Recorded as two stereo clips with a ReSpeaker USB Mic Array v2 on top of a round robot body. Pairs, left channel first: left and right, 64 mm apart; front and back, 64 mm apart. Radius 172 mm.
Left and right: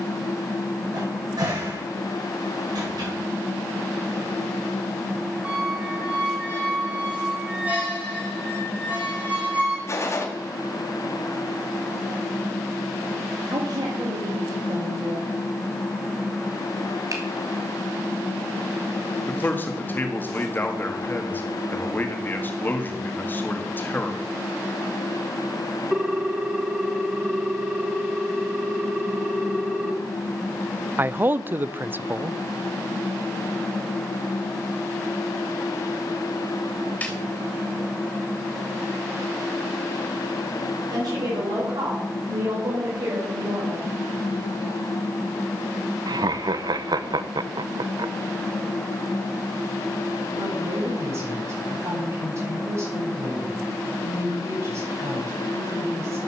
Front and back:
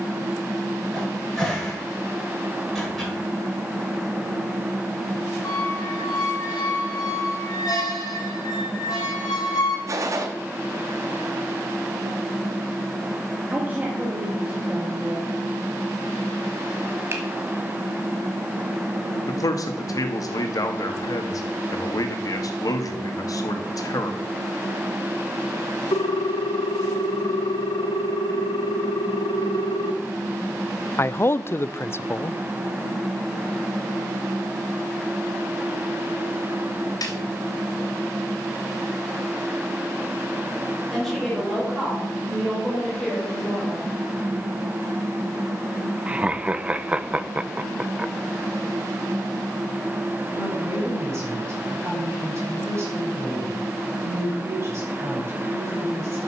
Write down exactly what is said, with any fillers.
The clerks at the tables laid down their pens and awaited the explosion in a sort of terror. I hold to the principle Then she gave a low cough, and the old woman appeared at the doorway.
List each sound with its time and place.
0.9 s a cupboard door: 85° right, 9.5 m
5.4 s a squeak: 25° right, 4.5 m
9.9 s a gunshot: 135° left, 1.6 m
13.5 s a woman speaking: 115° right, 2.5 m
17.1 s a finger snap: 130° right, 2.5 m
19.3 s a man speaking: 30° left, 2 m
25.9 s a ringtone: 5° right, 0.5 m
31.0 s a man speaking: 40° right, 0.6 m
37.0 s a snare drum: 20° left, 3.5 m
40.9 s a woman speaking: 85° right, 6.5 m
46.1 s laughter: 110° right, 0.7 m
50.3 s a woman speaking: 130° right, 8.5 m